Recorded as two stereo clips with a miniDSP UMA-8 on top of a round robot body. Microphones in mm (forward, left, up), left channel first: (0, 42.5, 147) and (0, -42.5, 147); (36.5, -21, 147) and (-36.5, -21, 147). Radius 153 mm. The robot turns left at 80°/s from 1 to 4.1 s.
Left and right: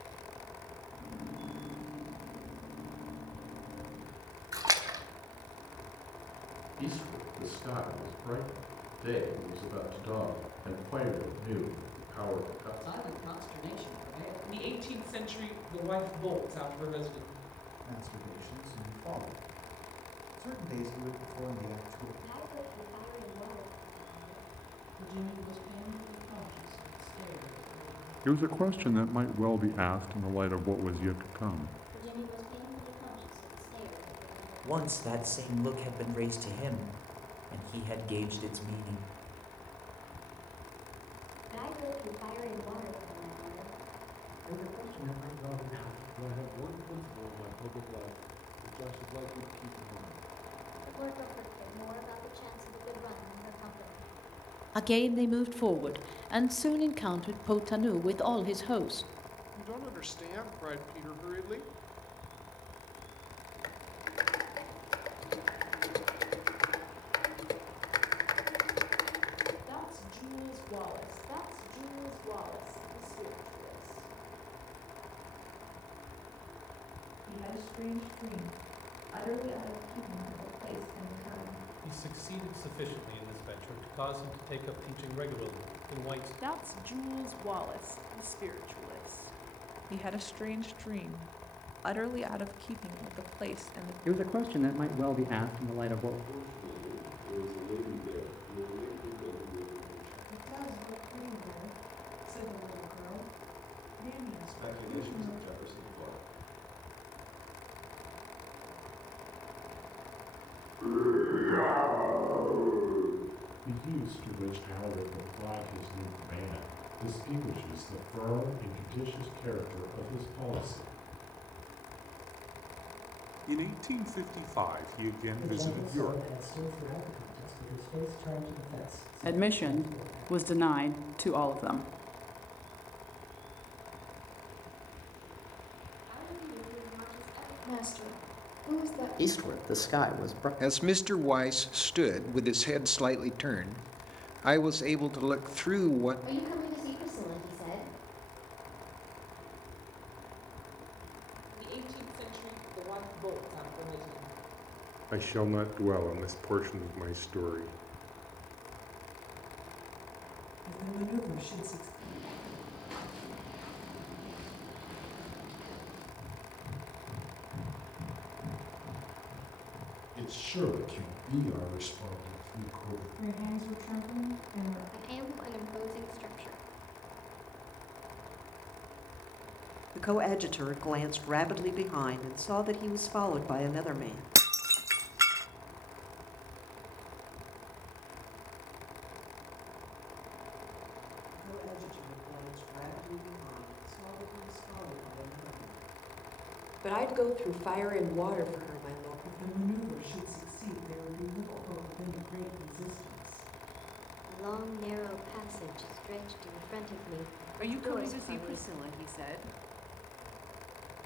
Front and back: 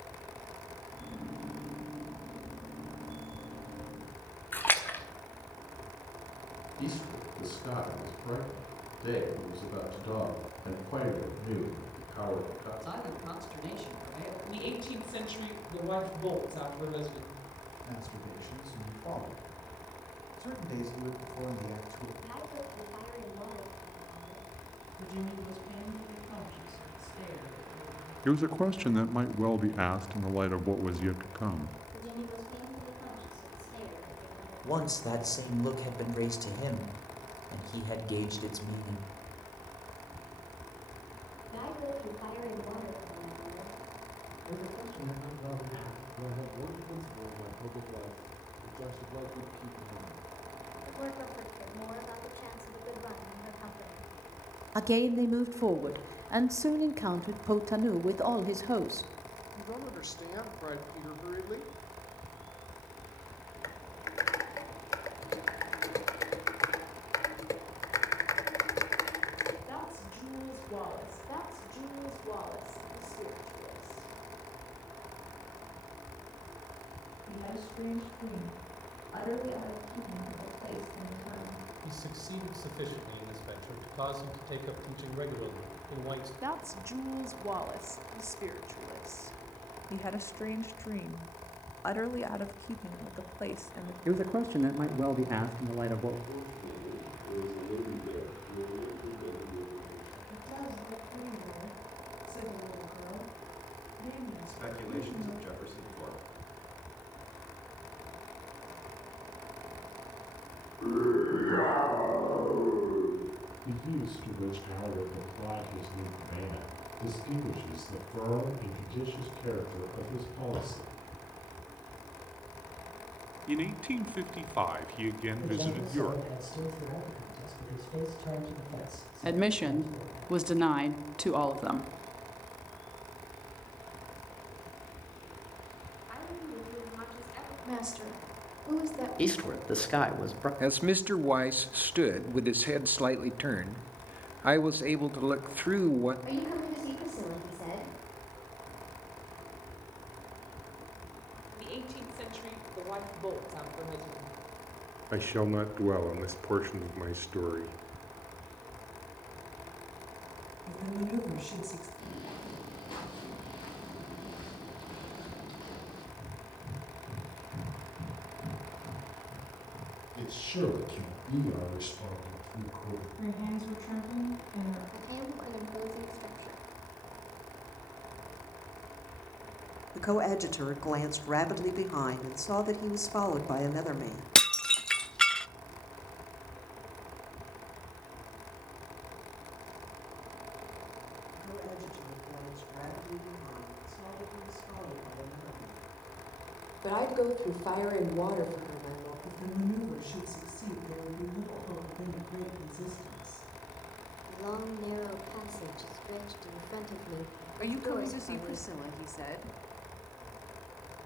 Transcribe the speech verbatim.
Eastward, the sky was bright. Day was about to dawn, and Poirot knew the power to cut. Time and consternation. In the eighteenth century, the wife bolts out of her residence. Masturbation soon followed. Certain days he would perform the act to How could the father-in-law Virginia was painfully conscious and stared at her. It was a question that might well be asked in the light of what was yet to come. Virginia was painfully conscious and stared at her. Once that same look had been raised to him, and he had gauged its meaning. Neither through fire and water, and the question had not gone down, but I have one principle in my public life which I should like you to keep in mind. The work of Richard more about the chance of a good run in her company. Again they moved forward, and soon encountered Potanu with all his host. You don't understand, cried Peter hurriedly. That's Jules Wallace. That's Jules Wallace, the spiritualist. He had a strange dream, utterly out of keeping with the place and the time. He succeeded sufficiently in this venture to cause him to take up teaching regularly in White's. That's Jules Wallace, the spiritualist. He had a strange dream, utterly out of keeping with the place and the. It was a question that might well be asked in the light of what. Speculations of Jefferson Court. The use to which Howard applied his new command distinguishes the firm and judicious character of his policy. In eighteen fifty-five, he again visited Europe. Admission was denied to all of them. Master, who is that? Eastward, the sky was bright. As Mister Weiss stood with his head slightly turned, I was able to look through what. Are you coming to see Priscilla? He said. In the eighteenth century, the wife bolts out of religion. I shall not dwell on this portion of my story. The maneuver should succeed. It surely can't be our responding through court. Their hands were trembling and an ample and imposing structure. The coadjutor glanced rapidly behind and saw that he was followed by another man. The coadjutor glanced rapidly behind and saw that he was followed by another man. But I'd go through fire and water for her, my lord. If the maneuver should succeed, there would be little hope of any great resistance. A long, narrow passage stretched in front of me. Are you coming to see Priscilla? He said.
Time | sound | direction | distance
4.5 | a splash | 60° right | 1.8 m
6.8 | a man speaking | 15° right | 5.5 m
12.8 | a man speaking | 90° left | 5.5 m
14.4 | a woman speaking | 10° left | 7 m
17.9 | a man speaking | 35° right | 3.5 m
22.2 | a woman speaking | 90° left | 4.5 m
25.0 | a woman speaking | 50° right | 4 m
28.2 | a man speaking | 110° right | 0.9 m
31.9 | a woman speaking | 60° left | 8.5 m
34.6 | a man speaking | 30° right | 1.8 m
41.5 | a woman speaking | 15° left | 5.5 m
44.5 | a man speaking | 20° left | 8.5 m
46.2 | a man speaking | 160° left | 2 m
50.9 | a woman speaking | 60° left | 2 m
54.8 | a woman speaking | 175° left | 1.0 m
59.5 | a man speaking | 10° left | 1.6 m
63.6 | typing on a keyboard | 45° left | 0.5 m
69.7 | a woman speaking | 60° left | 2 m
71.3 | a woman speaking | 35° right | 1.9 m
77.3 | a woman speaking | 10° right | 5 m
81.8 | a man speaking | 150° left | 2.5 m
86.4 | a woman speaking | 145° right | 1.1 m
89.9 | a woman speaking | 5° right | 1.0 m
94.0 | a man speaking | 150° right | 1.0 m
96.3 | a man speaking | 5° left | 9 m
100.3 | a woman speaking | 5° left | 6.5 m
104.4 | a man speaking | 60° right | 4.5 m
110.8 | a scream | 10° right | 5 m
113.7 | a man speaking | 20° left | 7 m
120.5 | a thud | 20° left | 6 m
123.5 | a man speaking | 115° right | 1.2 m
125.4 | a man speaking | 25° left | 7 m
129.2 | a woman speaking | 115° left | 1.1 m
136.1 | a woman speaking | 70° right | 4 m
137.6 | a woman speaking | 100° left | 2 m
139.2 | a man speaking | 70° left | 1.5 m
140.6 | a man speaking | 160° right | 0.8 m
146.2 | a woman speaking | 50° left | 2 m
151.5 | a woman speaking | 95° right | 1.7 m
155.1 | a man speaking | 135° right | 1.2 m
160.7 | a woman speaking | 90° left | 5.5 m
162.0 | footsteps | straight ahead | 7.5 m
166.1 | breathing | 60° left | 6 m
170.2 | a man speaking | straight ahead | 5.5 m
173.2 | a woman speaking | 40° left | 5 m
174.9 | a woman speaking | 175° left | 1.5 m
179.9 | a woman speaking | 25° left | 1.4 m
184.3 | dishes clattering | 75° right | 0.5 m
191.3 | a woman speaking | 50° left | 8 m
196.8 | a woman speaking | 10° left | 2 m
199.2 | a woman speaking | 20° right | 6 m
204.3 | a woman speaking | 15° left | 1.8 m
207.6 | a woman speaking | 35° right | 1.4 m